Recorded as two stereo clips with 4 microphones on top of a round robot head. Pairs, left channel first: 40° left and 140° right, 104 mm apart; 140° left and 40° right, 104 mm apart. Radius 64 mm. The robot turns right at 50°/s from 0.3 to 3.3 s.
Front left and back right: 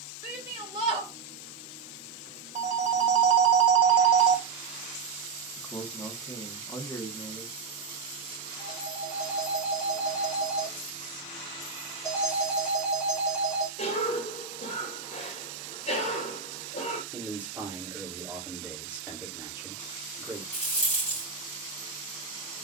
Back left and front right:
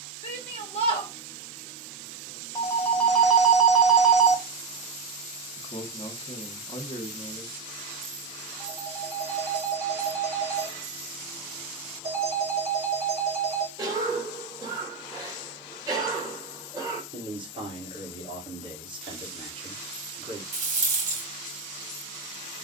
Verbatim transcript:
Leave me alone! Cool, no pain. Under his nose. In these fine early autumn days, tempered mansion. Great.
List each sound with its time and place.
0.2 s a shout: 150° left, 3 m; by 1.1 s 170° right, 3 m
2.5 s a phone ringing: 160° right, 0.9 m; by 4.4 s 125° right, 0.9 m
5.6 s a man speaking: 105° left, 1.1 m
8.6 s a phone ringing: 45° right, 3 m
13.8 s a cough: 15° left, 1.9 m
17.1 s a man speaking: 65° right, 2.0 m
20.5 s a rattle: 40° right, 3 m